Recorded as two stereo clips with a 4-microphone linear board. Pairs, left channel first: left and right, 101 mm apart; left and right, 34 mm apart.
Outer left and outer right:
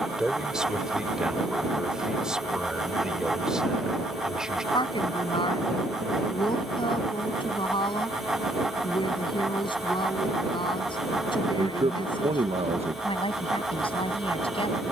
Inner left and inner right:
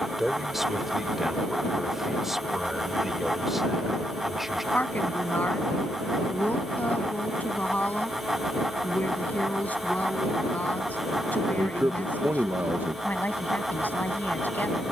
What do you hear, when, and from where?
0.2 s a man speaking: 5° right (ahead or behind)
4.7 s a woman speaking: 55° left (ahead or behind)
11.5 s a man speaking: 80° right
13.0 s a woman speaking: 60° left (ahead or behind)